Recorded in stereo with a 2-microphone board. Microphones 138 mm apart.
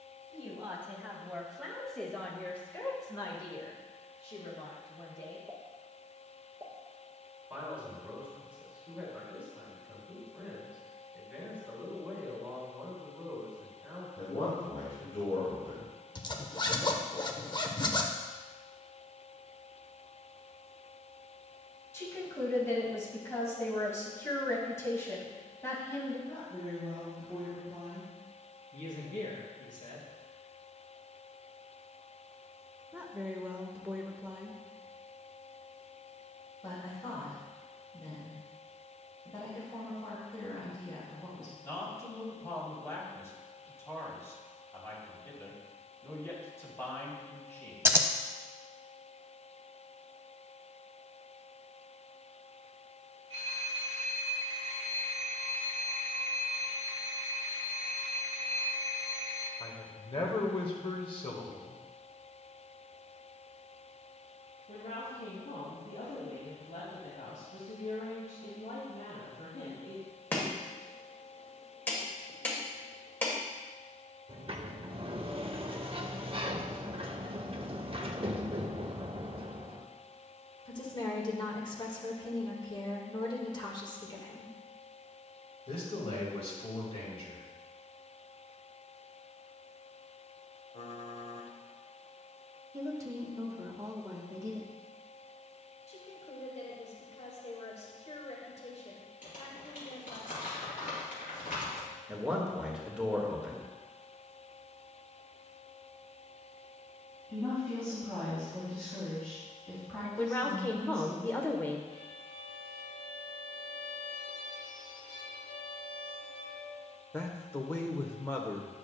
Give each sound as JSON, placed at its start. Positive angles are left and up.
{"t": 0.3, "sound": "a woman speaking", "side_deg": -15, "distance_m": 2.5}
{"t": 5.5, "sound": "a pop", "side_deg": -10, "distance_m": 1.2}
{"t": 7.5, "sound": "a man speaking", "side_deg": -10, "distance_m": 2.5}
{"t": 14.2, "sound": "a man speaking", "side_deg": 35, "distance_m": 2.0}
{"t": 16.1, "sound": "a zipper", "side_deg": 30, "distance_m": 0.6}
{"t": 21.9, "sound": "a woman speaking", "side_deg": 20, "distance_m": 2.0}
{"t": 26.3, "sound": "a woman speaking", "side_deg": 25, "distance_m": 2.0}
{"t": 28.7, "sound": "a man speaking", "side_deg": 70, "distance_m": 2.5}
{"t": 32.9, "sound": "a woman speaking", "side_deg": -10, "distance_m": 0.9}
{"t": 36.6, "sound": "a woman speaking", "side_deg": 30, "distance_m": 1.8}
{"t": 41.6, "sound": "a man speaking", "side_deg": 20, "distance_m": 2.5}
{"t": 47.9, "sound": "scissors", "side_deg": -15, "distance_m": 0.5}
{"t": 53.3, "sound": "a phone ringing", "side_deg": -45, "distance_m": 1.1}
{"t": 59.6, "sound": "a man speaking", "side_deg": 40, "distance_m": 1.3}
{"t": 64.7, "sound": "a woman speaking", "side_deg": 60, "distance_m": 2.0}
{"t": 70.3, "sound": "chopping", "side_deg": 15, "distance_m": 1.6}
{"t": 74.3, "sound": "a sliding door", "side_deg": -40, "distance_m": 0.5}
{"t": 80.7, "sound": "a woman speaking", "side_deg": 35, "distance_m": 1.3}
{"t": 85.7, "sound": "a man speaking", "side_deg": 50, "distance_m": 2.5}
{"t": 90.7, "sound": "typing on a keyboard", "side_deg": 50, "distance_m": 1.3}
{"t": 92.7, "sound": "a woman speaking", "side_deg": -25, "distance_m": 1.0}
{"t": 95.9, "sound": "a woman speaking", "side_deg": 50, "distance_m": 1.2}
{"t": 99.2, "sound": "crumpling", "side_deg": 70, "distance_m": 2.5}
{"t": 102.1, "sound": "a man speaking", "side_deg": -5, "distance_m": 1.3}
{"t": 107.3, "sound": "a woman speaking", "side_deg": 10, "distance_m": 3.0}
{"t": 110.2, "sound": "a woman speaking", "side_deg": 15, "distance_m": 0.9}
{"t": 111.9, "sound": "a violin", "side_deg": 80, "distance_m": 3.5}
{"t": 117.1, "sound": "a man speaking", "side_deg": 15, "distance_m": 0.8}